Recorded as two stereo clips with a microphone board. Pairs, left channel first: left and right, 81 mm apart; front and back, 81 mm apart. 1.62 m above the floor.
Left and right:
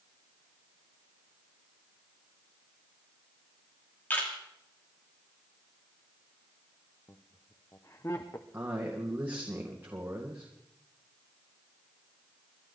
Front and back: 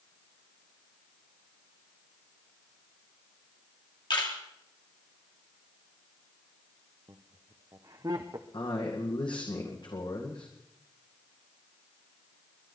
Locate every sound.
4.1 s a camera shutter: 20° left, 3 m
7.1 s laughter: 145° left, 0.9 m
8.5 s a man speaking: 20° right, 1.9 m